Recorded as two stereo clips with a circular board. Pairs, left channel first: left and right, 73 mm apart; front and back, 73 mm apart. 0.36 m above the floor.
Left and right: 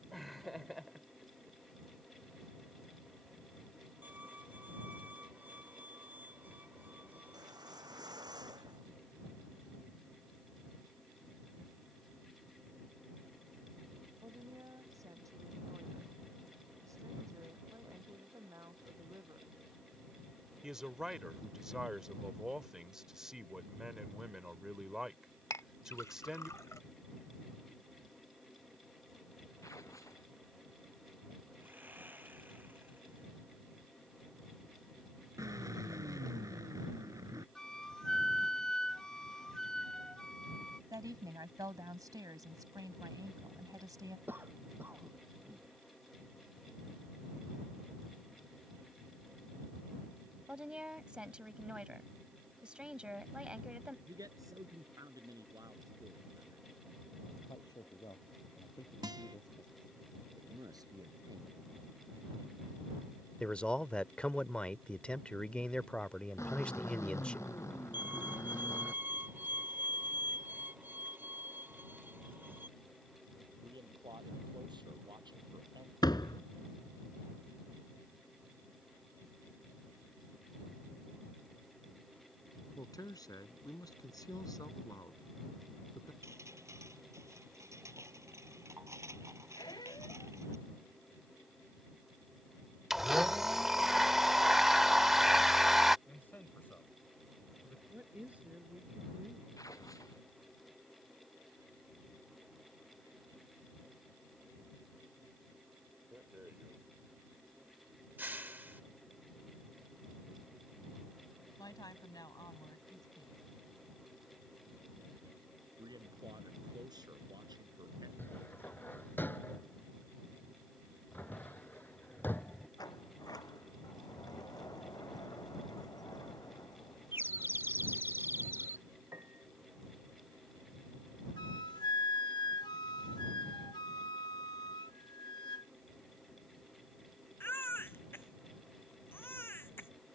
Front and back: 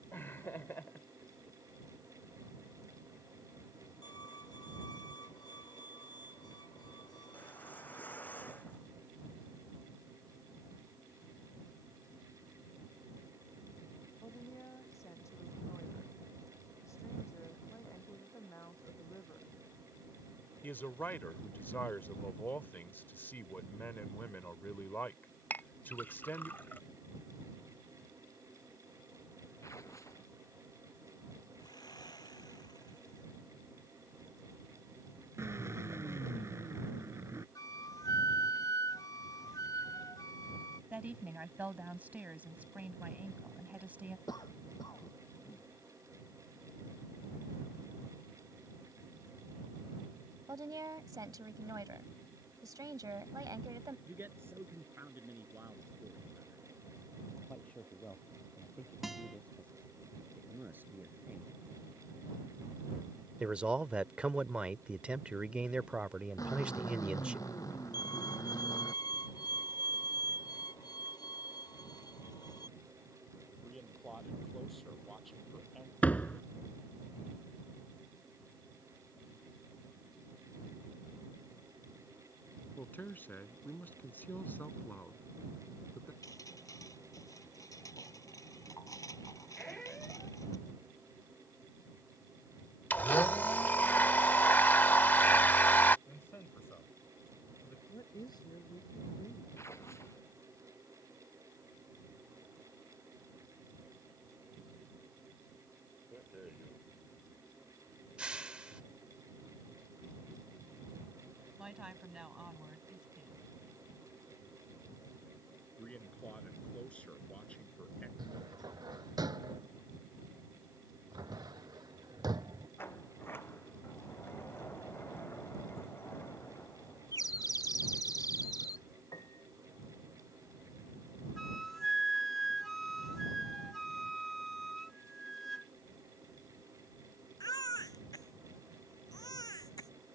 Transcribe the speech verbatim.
Vladimir sent to reconnoiter. The stranger might enter the mouth of the river. He is a writer who desires above all things to see what men and women are really like. To extend... That evening I fell downstairs and sprained my ankle and had to stay at... Vladimir sent to reconnoiter. The stranger lay anchored at the... You get so confounded many wild stories about it. I'm quite sure he will, and I think he can do this, but it must be a thing. They resolved that, come what might, the attempt to regain their property and punish the Indians should... Liam plodded closer, watching for anything. Voltaire said, we must conceal self-love, but the... And send for some. What is there we can read? There you go. My time from now onward is peace. Brian plodded closer, watching for anything.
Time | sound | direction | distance
0.1 | laughter | straight ahead | ?
4.0 | a violin | 25° right | ?
7.3 | a whoosh | 70° right | ?
14.2 | a woman speaking | 50° right | ?
20.6 | a man speaking | 15° right | ?
25.5 | a clink | 55° left | ?
29.6 | tearing paper | 45° left | ?
31.6 | sawing | 25° right | ?
35.4 | a drill | 130° right | ?
37.5 | a flute | 10° left | ?
40.9 | a woman speaking | 115° right | ?
44.3 | a cough | 30° right | ?
50.5 | a woman speaking | 165° right | ?
54.1 | a man speaking | 125° right | ?
57.5 | a man speaking | 70° left | ?
59.0 | a guitar | 95° right | ?
60.4 | a man speaking | 120° right | ?
63.4 | a man speaking | 135° left | ?
66.4 | a drill | 40° left | ?
67.9 | a violin | 30° right | ?
73.6 | a man speaking | 90° right | ?
76.0 | a door slam | 70° left | ?
82.8 | a man speaking | 60° left | ?
86.2 | dripping | 40° right | ?
89.6 | a squeak | 80° left | ?
92.9 | a blender | 10° right | ?
96.1 | a man speaking | 40° left | ?
97.9 | a woman speaking | 20° right | ?
99.6 | tearing paper | 50° left | ?
106.1 | a rattle | 120° right | ?
111.6 | a woman speaking | 100° left | ?
115.8 | a man speaking | 75° right | ?
118.2 | a cupboard door | 155° left | ?
122.8 | a sliding door | 60° left | ?
127.1 | a bird | 35° right | ?
129.1 | a piano | 35° right | ?
131.4 | a flute | 85° left | ?
137.4 | a baby crying | 30° left | ?